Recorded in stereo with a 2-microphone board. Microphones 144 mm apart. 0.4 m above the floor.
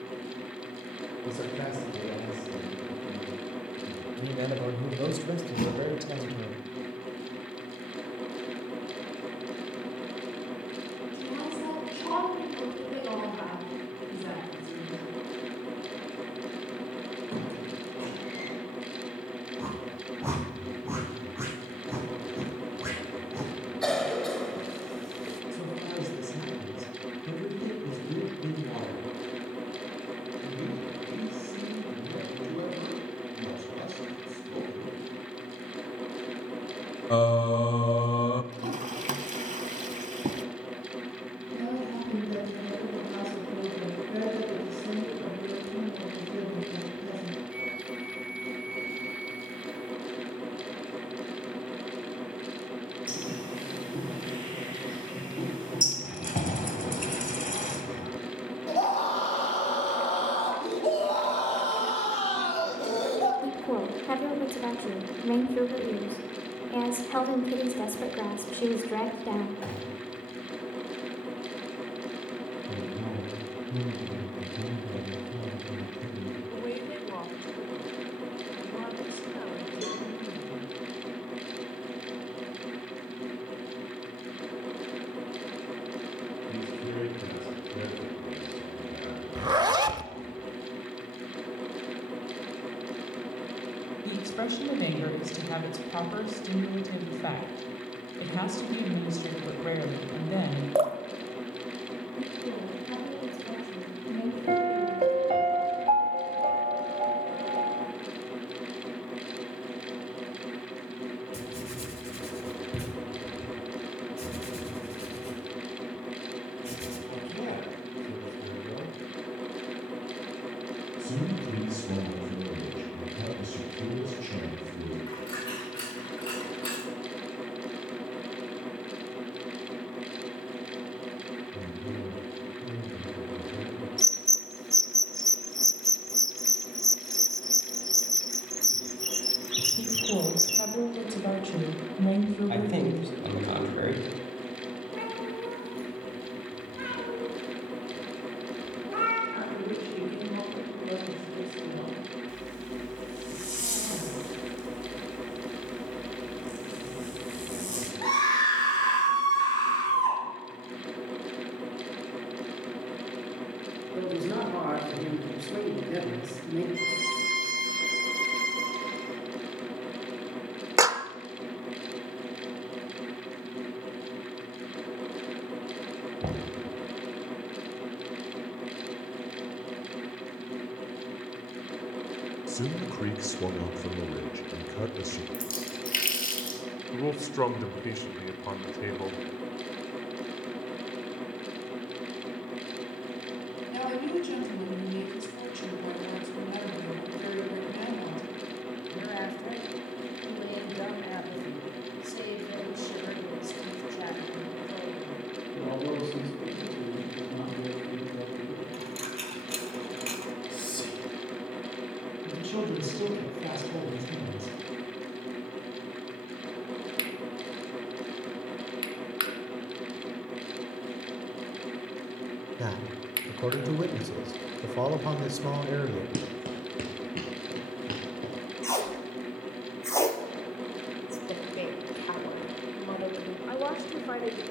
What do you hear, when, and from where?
1.2 s a man speaking: 25° left (ahead or behind), 1.2 m; by 4.1 s 55° left (ahead or behind), 3.5 m
4.2 s a man speaking: 35° right (ahead or behind), 1.4 m
5.5 s a thud: 90° left, 1.1 m
11.1 s a woman speaking: 15° left (ahead or behind), 4.5 m
17.3 s a squeak: 15° right (ahead or behind), 5 m
19.6 s a whoosh: 20° right (ahead or behind), 3 m
23.8 s a cough: 5° left (ahead or behind), 1.4 m
25.5 s a man speaking: 20° left (ahead or behind), 3.5 m
30.4 s a man speaking: 50° right (ahead or behind), 3.5 m
37.1 s singing: 40° left (ahead or behind), 0.5 m
38.5 s a toilet flushing: 60° right (ahead or behind), 0.6 m
41.5 s a woman speaking: 25° right (ahead or behind), 6 m
47.5 s a flute: 10° right (ahead or behind), 3 m
53.1 s a bird: 35° right (ahead or behind), 4.5 m
56.0 s keys jangling: 65° left (ahead or behind), 1.4 m
58.7 s a scream: 50° left (ahead or behind), 2 m
63.4 s a woman speaking: 15° left (ahead or behind), 1.3 m
69.6 s a gunshot: 10° left (ahead or behind), 1.7 m
72.7 s a man speaking: 35° right (ahead or behind), 3 m
76.5 s a woman speaking: 10° left (ahead or behind), 1.4 m
79.8 s a cowbell: 50° right (ahead or behind), 6 m
86.5 s a man speaking: 65° left (ahead or behind), 4.5 m
89.3 s a zipper: 30° right (ahead or behind), 0.5 m
94.0 s a woman speaking: 25° left (ahead or behind), 1.8 m
100.8 s dripping: 40° right (ahead or behind), 0.9 m
102.2 s a woman speaking: 25° left (ahead or behind), 5 m
104.5 s a piano: 60° right (ahead or behind), 0.8 m
111.3 s writing: 45° left (ahead or behind), 1.9 m
117.1 s a man speaking: 55° left (ahead or behind), 2 m
121.0 s a man speaking: 60° right (ahead or behind), 2.5 m
125.1 s a dropped coin: 35° left (ahead or behind), 6 m
131.5 s a man speaking: 45° left (ahead or behind), 5 m
134.0 s a bird: 5° left (ahead or behind), 0.5 m
139.8 s a woman speaking: 40° left (ahead or behind), 1.9 m
142.5 s a man speaking: 60° right (ahead or behind), 2 m
144.9 s a cat meowing: 10° right (ahead or behind), 3 m
149.3 s a woman speaking: 70° right (ahead or behind), 4 m
152.3 s a zipper: 60° left (ahead or behind), 2.5 m
158.0 s a scream: 30° left (ahead or behind), 6.5 m
163.9 s a man speaking: 5° right (ahead or behind), 5 m
166.7 s a violin: 75° right (ahead or behind), 2.5 m
170.8 s a clap: 20° right (ahead or behind), 0.5 m
176.2 s knocking: 65° right (ahead or behind), 1.1 m
182.5 s a man speaking: 20° left (ahead or behind), 0.8 m
185.3 s a splash: 80° left, 1.9 m
186.9 s a man speaking: 20° left (ahead or behind), 0.8 m
193.7 s a woman speaking: 70° left (ahead or behind), 2.5 m
198.9 s a woman speaking: 25° left (ahead or behind), 2.5 m
205.5 s a man speaking: 25° left (ahead or behind), 6 m
208.7 s a dropped coin: 50° right (ahead or behind), 1.4 m
210.5 s whispering: 35° left (ahead or behind), 2.5 m
212.2 s a man speaking: 45° right (ahead or behind), 3.5 m
217.0 s cutlery clinking: 35° right (ahead or behind), 0.8 m
222.6 s a man speaking: 25° right (ahead or behind), 1.0 m
226.2 s running footsteps: 70° right (ahead or behind), 1.4 m; by 228.3 s 80° right, 3 m
228.6 s tape being pulled: 20° left (ahead or behind), 1.4 m
231.3 s a woman speaking: 45° left (ahead or behind), 1.5 m
233.5 s a woman speaking: 20° left (ahead or behind), 1.0 m